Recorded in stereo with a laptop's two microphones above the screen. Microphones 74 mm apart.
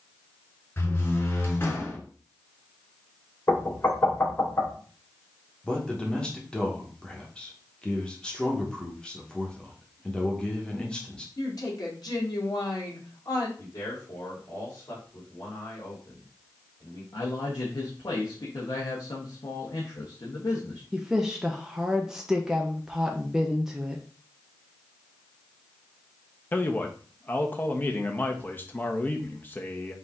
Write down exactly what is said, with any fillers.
But the domestic dog, perhaps, gives stronger proofs of forethought, and I will give an instance. You take a genuine, un... We therefore all slept with one eye open, and we I lodge at his place because I have some small interest in the business. He fished a hard stick out of the pot and bit into it. Tell you what, I'll call a meeting at my place tomorrow evening, say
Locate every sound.
0.8 s a door slam: 35° left (ahead or behind), 3 m
3.5 s knocking: 35° left (ahead or behind), 2.5 m
5.6 s a man speaking: 15° left (ahead or behind), 0.9 m
11.4 s a woman speaking: 60° left (ahead or behind), 2.5 m
13.6 s a man speaking: 55° left (ahead or behind), 3 m
17.1 s a man speaking: 60° left (ahead or behind), 1.1 m
20.9 s a woman speaking: 5° right (ahead or behind), 0.6 m
26.5 s a man speaking: 25° left (ahead or behind), 1.0 m